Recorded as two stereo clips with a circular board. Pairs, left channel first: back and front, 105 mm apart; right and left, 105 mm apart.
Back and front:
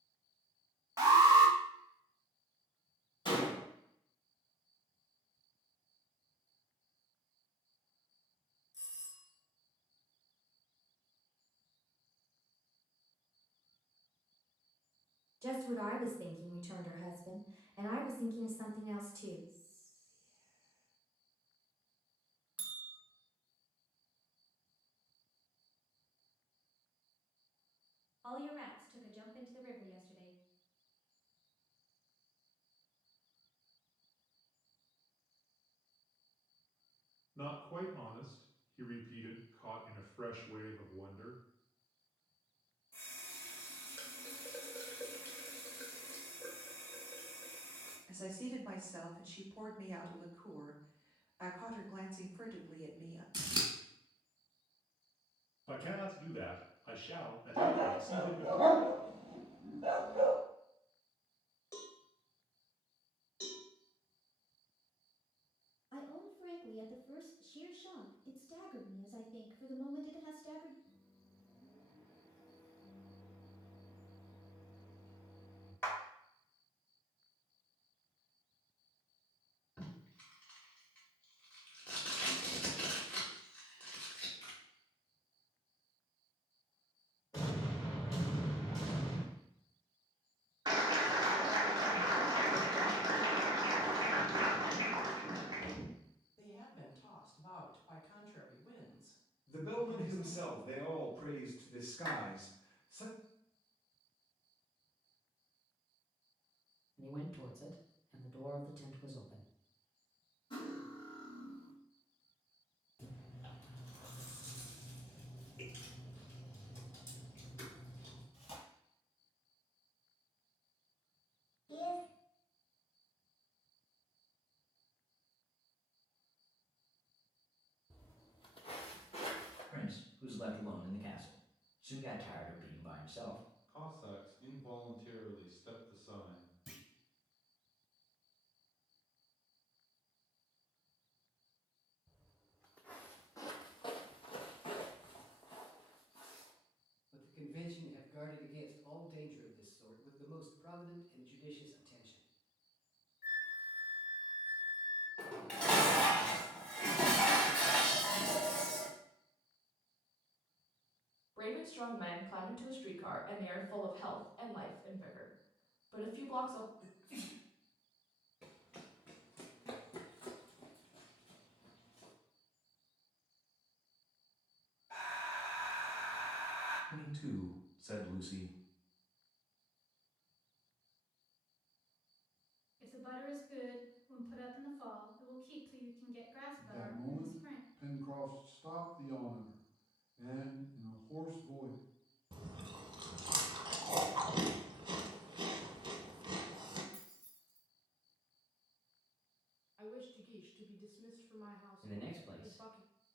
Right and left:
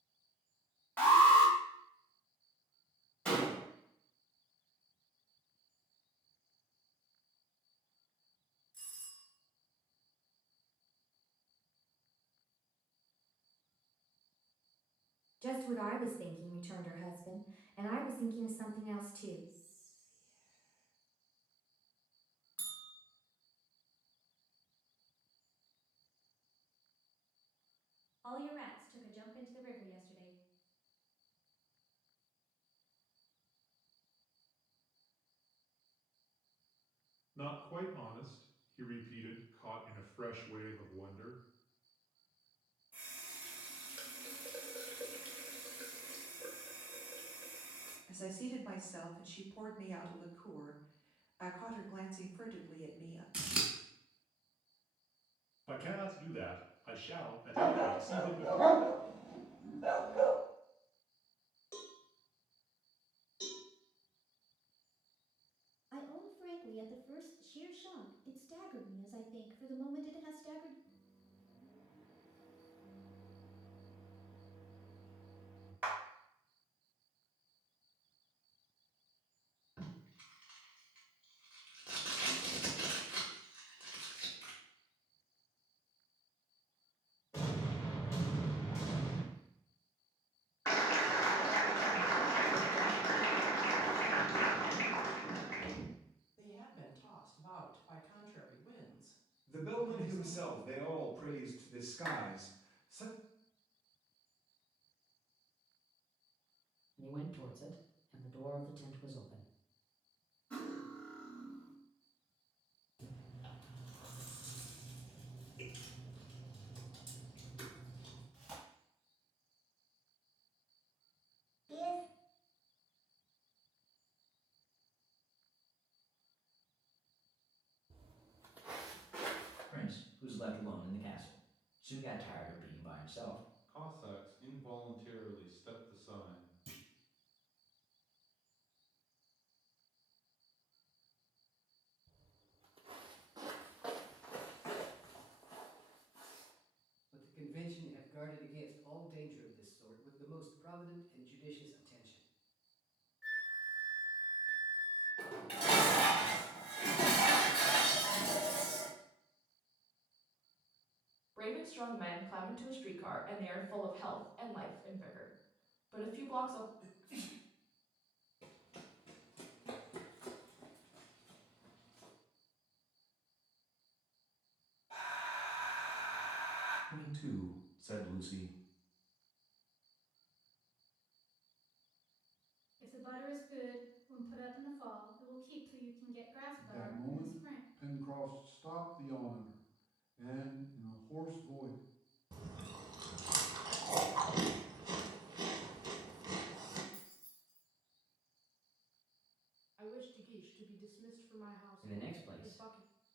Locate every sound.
1.0 s an alarm: 25° right, 1.0 m
3.2 s a door slam: 165° right, 1.2 m
8.7 s a doorbell: 20° right, 1.8 m
15.4 s a woman speaking: 25° right, 1.0 m
19.5 s whispering: 45° right, 1.4 m
22.6 s a bell: 55° right, 0.7 m
28.2 s a woman speaking: 65° right, 1.1 m
37.4 s a man speaking: 140° right, 1.7 m
42.9 s a running tap: 145° left, 0.7 m
48.1 s a woman speaking: 45° right, 1.5 m
53.3 s scissors: 10° left, 1.0 m
55.7 s a man speaking: 175° left, 1.7 m
57.6 s a dog barking: 5° left, 0.7 m
61.7 s a cowbell: 140° right, 0.7 m
63.4 s a cowbell: 115° right, 2.0 m
65.9 s a woman speaking: straight behind, 1.4 m
70.8 s a microwave: 170° left, 1.2 m
75.8 s a clap: 140° left, 1.0 m
79.8 s tape being pulled: 135° left, 1.2 m
84.4 s a camera shutter: 150° right, 1.6 m
87.3 s an explosion: 140° right, 1.9 m
90.7 s a clap: 30° right, 1.0 m
96.4 s a woman speaking: 130° right, 2.0 m
99.5 s a man speaking: 175° right, 1.2 m
102.0 s a clap: 175° right, 1.3 m
107.0 s a man speaking: 110° right, 1.9 m
110.5 s cutlery clinking: 165° right, 0.9 m
113.0 s chewing: 120° right, 2 m
118.3 s tearing paper: 170° right, 1.8 m
121.7 s a child speaking: 175° left, 0.6 m
127.9 s footsteps: 95° left, 0.7 m; by 129.6 s 165° right, 1.7 m
129.7 s a man speaking: 85° right, 1.2 m
133.7 s a man speaking: 165° right, 1.9 m
136.7 s a clunk: 90° left, 1.0 m
142.1 s footsteps: 90° left, 1.0 m; by 146.5 s 130° right, 1.6 m
147.1 s a man speaking: 130° right, 1.6 m
153.2 s a flute: 15° left, 0.8 m
155.2 s dishes clattering: 105° right, 1.3 m
161.4 s a woman speaking: 170° right, 2.0 m
166.8 s a sneeze: 145° left, 1.0 m
168.4 s running footsteps: 90° right, 1.1 m; by 172.1 s 175° right, 1.6 m
174.9 s breathing: 110° right, 1.7 m
176.9 s a man speaking: 105° right, 1.9 m
182.8 s a woman speaking: 100° left, 1.7 m
186.6 s a man speaking: 45° right, 1.1 m
192.3 s chewing: 40° left, 0.5 m
196.9 s keys jangling: 70° right, 1.0 m
199.8 s a woman speaking: 45° left, 1.1 m
201.8 s a man speaking: 150° right, 1.8 m